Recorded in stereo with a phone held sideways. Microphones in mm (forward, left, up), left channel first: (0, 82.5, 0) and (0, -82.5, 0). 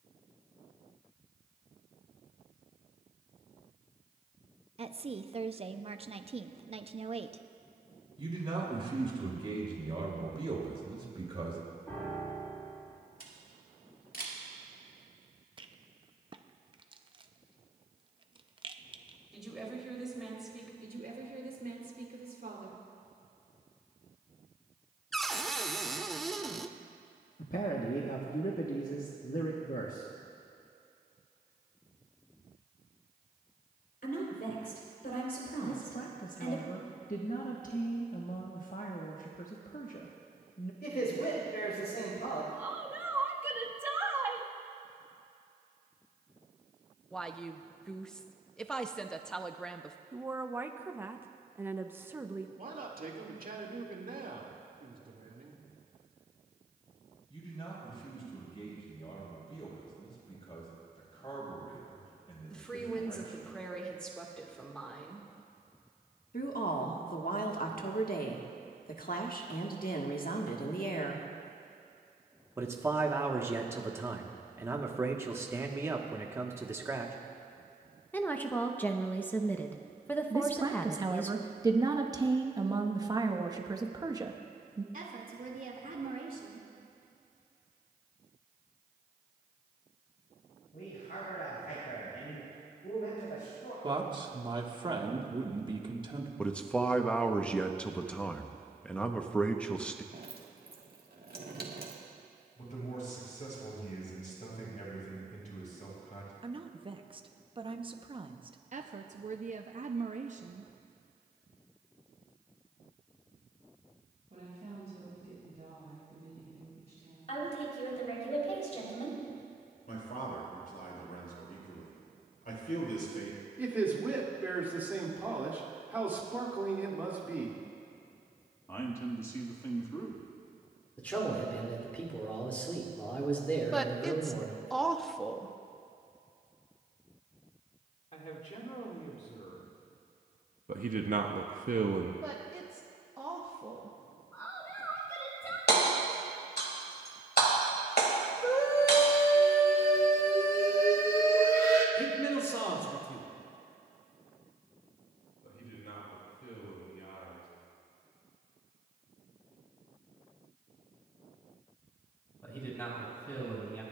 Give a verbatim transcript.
At sea, Thursday, March nineteenth, nineteen oh eight. You did not refuse to engage in the automobile business because... Did you ever hear this man speak? Did you ever hear this man speak of his father? A parody of Euripides' lyric verse. I'm not vexed, but I'm surprised. This practice, however, did not obtain among the fire worshippers of Persia. If his wit bears the same color. Oh no, I'm gonna die! Why, you goose. If I sent a telegram before... You wore a white cravat and an absurdly... Why not take him to Chattanooga now? He was demanding. You do not refuse to engage in the automobile business because the carburetor and the... The free winds of the prairie had swept it from mine. Through all the wild October day, the clash and din resounded in the air. But it's five hours yet till the time, and I'm afraid she'll stand me up when it comes to the scratch. And Archibald generally submitted, for the force of habit, however, did not obtain among the fire worshippers of Persia. Efforts worthy of admiration. We harbored a viper and moved into the shore. But my friend wouldn't be content. But it's five hours yet till the time, and I'm afraid she'll stay. But the more successful he is in stuffing everything into his self-cut. I'm not vexed, but I'm surprised. Efforts worthy of admiration. But I found till he didn't die for making him reach town. I will take you at the regular pace, gentlemen. My father, replied Lorenzo eagerly. I feel this fate. If his wit bears the same polish, how sparkling it must be. I intend to see the thing through. The trouble had been that the people were all asleep while I was there. But in the it's morning. Awful. I have generally observed. But he did not look filled. But it's awful. Oh no, I'm gonna die! Take middle saws with you. But he did not look filled in the eyes. But he did not look filled in the eyes.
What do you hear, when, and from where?
4.8 s a woman speaking: 35° right (ahead or behind), 0.6 m
8.2 s a man speaking: 30° right (ahead or behind), 3 m
11.9 s a piano: 10° left (ahead or behind), 5 m
13.2 s a camera shutter: 65° left (ahead or behind), 2 m
15.6 s a rattle: 30° right (ahead or behind), 0.6 m
19.3 s a woman speaking: 5° right (ahead or behind), 3 m
20.8 s a woman speaking: 65° right (ahead or behind), 3 m
25.1 s a cupboard door: centre (ahead or behind), 0.6 m
27.4 s a man speaking: 55° left (ahead or behind), 1.1 m
34.0 s a woman speaking: 70° left (ahead or behind), 3.5 m
35.6 s a woman speaking: 55° left (ahead or behind), 1.1 m
40.8 s a man speaking: 75° left (ahead or behind), 4.5 m
42.5 s a woman speaking: 15° right (ahead or behind), 1.4 m
47.1 s a woman speaking: 5° left (ahead or behind), 0.6 m
50.1 s a woman speaking: 15° right (ahead or behind), 0.6 m
52.6 s a man speaking: 60° right (ahead or behind), 1.9 m
57.3 s a man speaking: 30° left (ahead or behind), 4.5 m
62.5 s a woman speaking: 5° left (ahead or behind), 1.7 m
66.3 s a woman speaking: 60° left (ahead or behind), 1.4 m
72.6 s a man speaking: 15° right (ahead or behind), 1.2 m
78.1 s a woman speaking: 10° left (ahead or behind), 0.8 m
80.3 s a woman speaking: 25° right (ahead or behind), 1.0 m
84.9 s a woman speaking: 60° right (ahead or behind), 2 m
90.7 s a man speaking: 75° left (ahead or behind), 3.5 m
93.8 s a man speaking: 30° right (ahead or behind), 1.5 m
96.4 s a man speaking: 5° left (ahead or behind), 0.8 m
100.1 s dripping: 70° right (ahead or behind), 1.6 m
102.6 s a man speaking: 50° left (ahead or behind), 5 m
106.4 s a woman speaking: 30° right (ahead or behind), 0.8 m
108.7 s a woman speaking: 50° right (ahead or behind), 0.6 m
114.3 s a woman speaking: 45° right (ahead or behind), 5.5 m
117.3 s a woman speaking: 45° left (ahead or behind), 3.5 m
119.9 s a man speaking: 65° left (ahead or behind), 3.5 m
123.6 s a man speaking: 10° right (ahead or behind), 2.5 m
128.7 s a man speaking: 15° left (ahead or behind), 1.7 m
131.0 s a man speaking: 10° left (ahead or behind), 2.5 m
133.7 s a woman speaking: centre (ahead or behind), 0.8 m
138.1 s a man speaking: 45° left (ahead or behind), 2.5 m
140.7 s a man speaking: 55° right (ahead or behind), 0.7 m
142.2 s a woman speaking: 20° right (ahead or behind), 0.9 m
144.3 s a woman speaking: 15° left (ahead or behind), 0.9 m
145.7 s hammering: 75° left (ahead or behind), 2 m
148.4 s a scream: 20° left (ahead or behind), 2.5 m
151.9 s a man speaking: 15° left (ahead or behind), 2 m
155.4 s a man speaking: 80° left, 5 m
162.4 s a man speaking: 15° left (ahead or behind), 4.5 m